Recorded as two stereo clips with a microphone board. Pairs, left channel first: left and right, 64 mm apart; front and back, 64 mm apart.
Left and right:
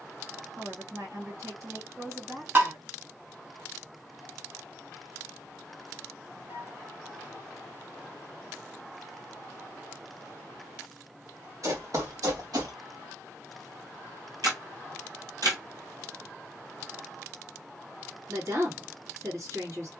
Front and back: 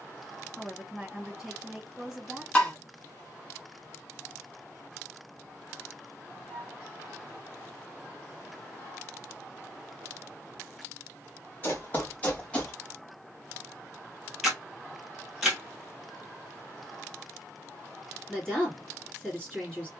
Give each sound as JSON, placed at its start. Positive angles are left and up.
{"t": 0.6, "sound": "a woman speaking", "azimuth_deg": -95, "distance_m": 2.0}
{"t": 2.5, "sound": "tapping", "azimuth_deg": -60, "distance_m": 0.9}
{"t": 6.5, "sound": "a flute", "azimuth_deg": -45, "distance_m": 2.0}
{"t": 11.6, "sound": "running footsteps", "azimuth_deg": -60, "distance_m": 2.0}
{"t": 14.4, "sound": "a camera shutter", "azimuth_deg": -95, "distance_m": 2.0}
{"t": 18.3, "sound": "a woman speaking", "azimuth_deg": -75, "distance_m": 2.5}